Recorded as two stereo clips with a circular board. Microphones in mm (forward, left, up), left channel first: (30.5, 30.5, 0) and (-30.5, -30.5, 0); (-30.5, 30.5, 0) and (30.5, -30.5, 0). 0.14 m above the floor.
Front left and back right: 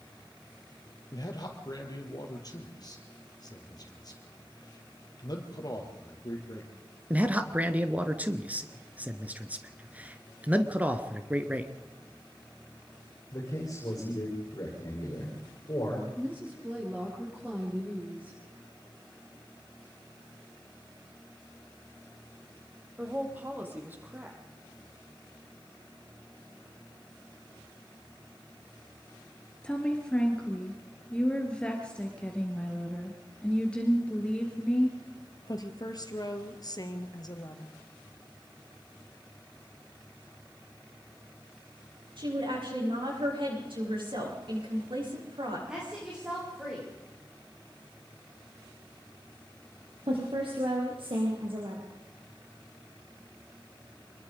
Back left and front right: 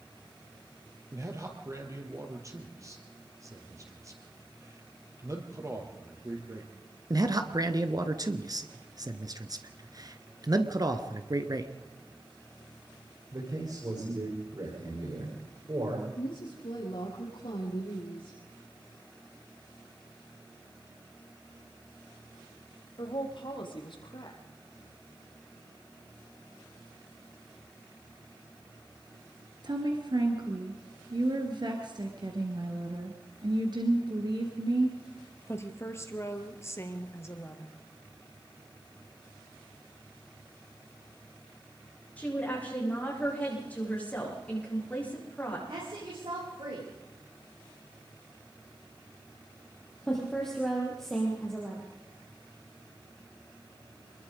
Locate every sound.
1.1 s a man speaking: 5° left, 4 m
7.1 s a man speaking: 70° right, 1.8 m
13.3 s a man speaking: straight ahead, 9.5 m
16.2 s a woman speaking: 150° left, 6 m
23.0 s a woman speaking: 155° left, 4.5 m
29.6 s a woman speaking: 30° right, 2.5 m
35.5 s a woman speaking: 80° left, 2.5 m
42.2 s a woman speaking: 150° right, 9.5 m
45.7 s a woman speaking: 55° right, 7.5 m
50.1 s a woman speaking: 140° right, 4.5 m